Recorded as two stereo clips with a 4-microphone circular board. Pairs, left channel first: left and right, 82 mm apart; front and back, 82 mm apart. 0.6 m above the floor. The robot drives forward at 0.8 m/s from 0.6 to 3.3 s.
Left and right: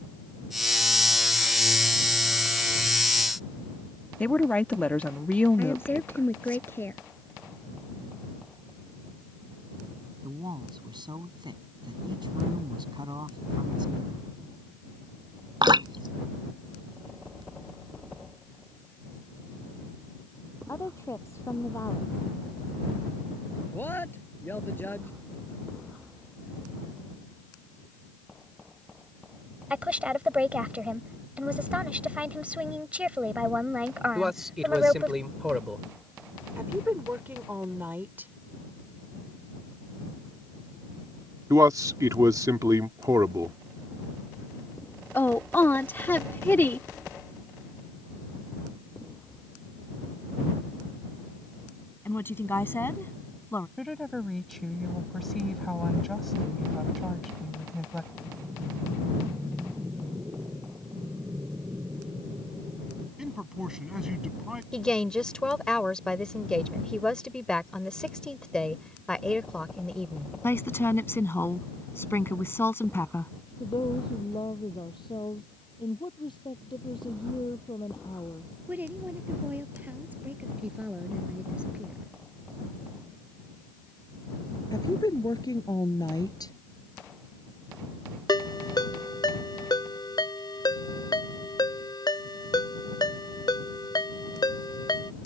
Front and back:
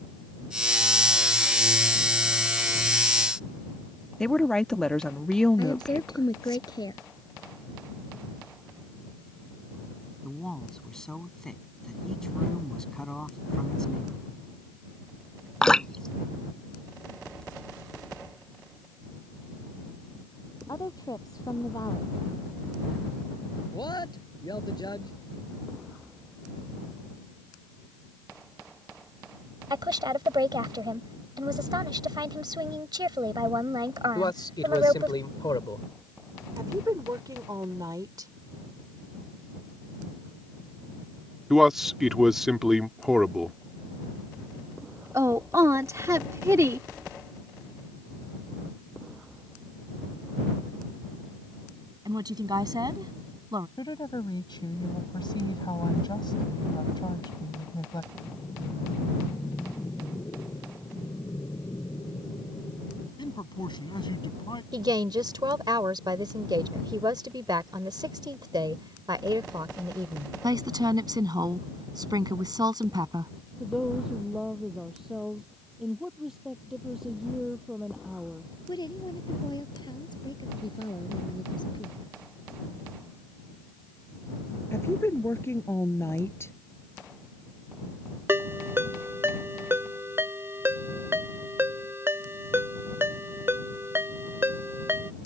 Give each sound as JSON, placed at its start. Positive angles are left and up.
{"t": 4.2, "sound": "a woman speaking", "azimuth_deg": 65}
{"t": 5.6, "sound": "a woman speaking", "azimuth_deg": 30}
{"t": 10.2, "sound": "a man speaking", "azimuth_deg": -85}
{"t": 15.6, "sound": "dripping", "azimuth_deg": -80}
{"t": 20.7, "sound": "a woman speaking", "azimuth_deg": 35}
{"t": 23.7, "sound": "a man speaking", "azimuth_deg": 25}
{"t": 29.7, "sound": "a woman speaking", "azimuth_deg": -160}
{"t": 34.1, "sound": "a man speaking", "azimuth_deg": -5}
{"t": 36.6, "sound": "a woman speaking", "azimuth_deg": -150}
{"t": 41.5, "sound": "a man speaking", "azimuth_deg": -95}
{"t": 45.1, "sound": "a woman speaking", "azimuth_deg": 145}
{"t": 52.0, "sound": "a woman speaking", "azimuth_deg": 150}
{"t": 53.8, "sound": "a woman speaking", "azimuth_deg": 0}
{"t": 58.1, "sound": "breathing", "azimuth_deg": -40}
{"t": 63.2, "sound": "a man speaking", "azimuth_deg": -10}
{"t": 64.7, "sound": "a woman speaking", "azimuth_deg": 170}
{"t": 70.4, "sound": "a woman speaking", "azimuth_deg": 150}
{"t": 73.6, "sound": "a woman speaking", "azimuth_deg": 95}
{"t": 78.7, "sound": "a woman speaking", "azimuth_deg": -20}
{"t": 80.6, "sound": "a woman speaking", "azimuth_deg": -15}
{"t": 84.7, "sound": "a woman speaking", "azimuth_deg": 55}
{"t": 88.3, "sound": "a ringtone", "azimuth_deg": 120}